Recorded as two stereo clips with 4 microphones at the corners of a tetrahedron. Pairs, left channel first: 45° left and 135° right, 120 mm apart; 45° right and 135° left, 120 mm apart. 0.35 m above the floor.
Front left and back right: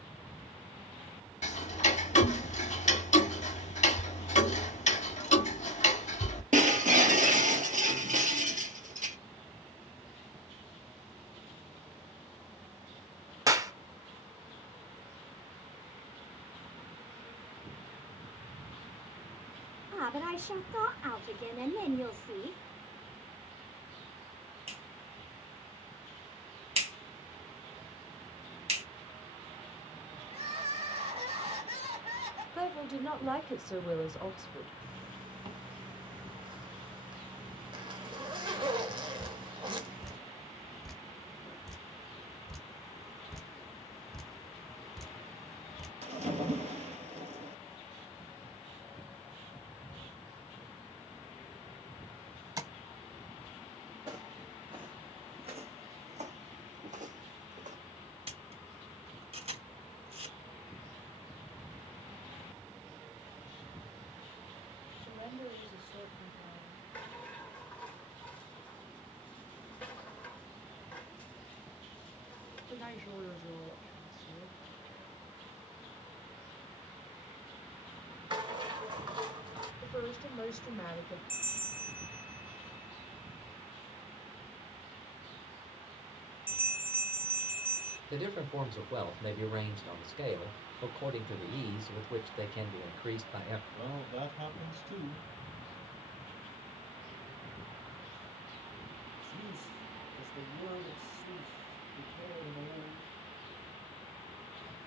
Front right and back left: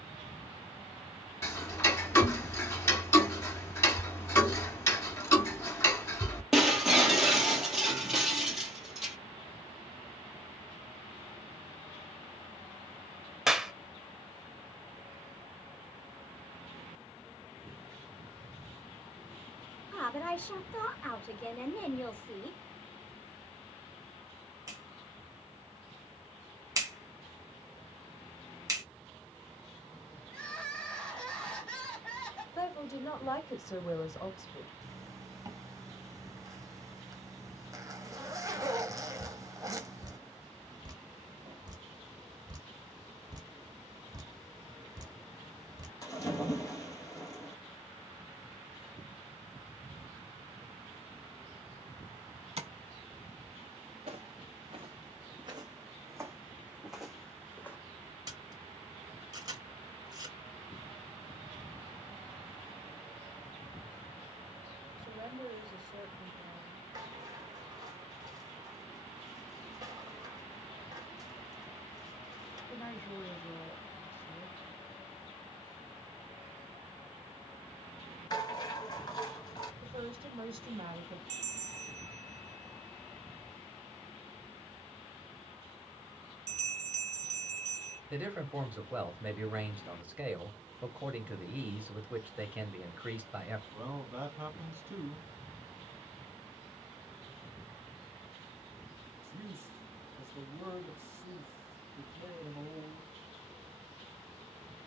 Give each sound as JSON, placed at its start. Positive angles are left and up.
{"t": 1.4, "sound": "ticking", "azimuth_deg": 25, "distance_m": 0.9}
{"t": 6.5, "sound": "breaking glass", "azimuth_deg": -140, "distance_m": 1.8}
{"t": 13.5, "sound": "a clap", "azimuth_deg": -145, "distance_m": 0.6}
{"t": 19.9, "sound": "a woman speaking", "azimuth_deg": -95, "distance_m": 0.9}
{"t": 24.7, "sound": "a clap", "azimuth_deg": -165, "distance_m": 2.0}
{"t": 30.3, "sound": "crying", "azimuth_deg": -125, "distance_m": 1.9}
{"t": 32.5, "sound": "a woman speaking", "azimuth_deg": -55, "distance_m": 0.9}
{"t": 34.8, "sound": "a zipper", "azimuth_deg": -175, "distance_m": 0.9}
{"t": 39.2, "sound": "dripping", "azimuth_deg": 130, "distance_m": 0.9}
{"t": 46.0, "sound": "a splash", "azimuth_deg": -105, "distance_m": 1.6}
{"t": 52.6, "sound": "tapping", "azimuth_deg": 165, "distance_m": 0.8}
{"t": 54.1, "sound": "footsteps", "azimuth_deg": 170, "distance_m": 2.0}
{"t": 58.3, "sound": "a camera shutter", "azimuth_deg": -170, "distance_m": 3.0}
{"t": 65.0, "sound": "a woman speaking", "azimuth_deg": -175, "distance_m": 3.0}
{"t": 66.9, "sound": "a rattle", "azimuth_deg": 120, "distance_m": 1.7}
{"t": 72.7, "sound": "a woman speaking", "azimuth_deg": -50, "distance_m": 0.9}
{"t": 78.3, "sound": "a rattle", "azimuth_deg": -90, "distance_m": 1.1}
{"t": 79.8, "sound": "a woman speaking", "azimuth_deg": 125, "distance_m": 2.0}
{"t": 81.3, "sound": "a bell", "azimuth_deg": 155, "distance_m": 0.8}
{"t": 88.1, "sound": "a man speaking", "azimuth_deg": -155, "distance_m": 1.3}
{"t": 93.7, "sound": "a man speaking", "azimuth_deg": -155, "distance_m": 1.9}
{"t": 99.2, "sound": "a man speaking", "azimuth_deg": -155, "distance_m": 1.9}